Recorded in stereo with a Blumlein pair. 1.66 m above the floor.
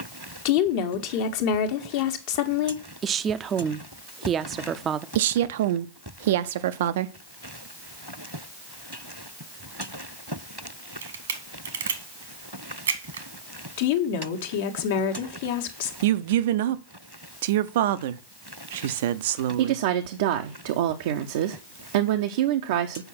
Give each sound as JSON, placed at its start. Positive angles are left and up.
{"t": 0.5, "sound": "a woman speaking", "azimuth_deg": 45, "distance_m": 1.5}
{"t": 3.0, "sound": "a woman speaking", "azimuth_deg": -25, "distance_m": 0.7}
{"t": 5.2, "sound": "a woman speaking", "azimuth_deg": -55, "distance_m": 0.7}
{"t": 11.0, "sound": "a camera shutter", "azimuth_deg": -65, "distance_m": 1.5}
{"t": 13.8, "sound": "a woman speaking", "azimuth_deg": 55, "distance_m": 1.5}
{"t": 16.0, "sound": "a woman speaking", "azimuth_deg": -55, "distance_m": 0.7}
{"t": 19.6, "sound": "a woman speaking", "azimuth_deg": -55, "distance_m": 0.8}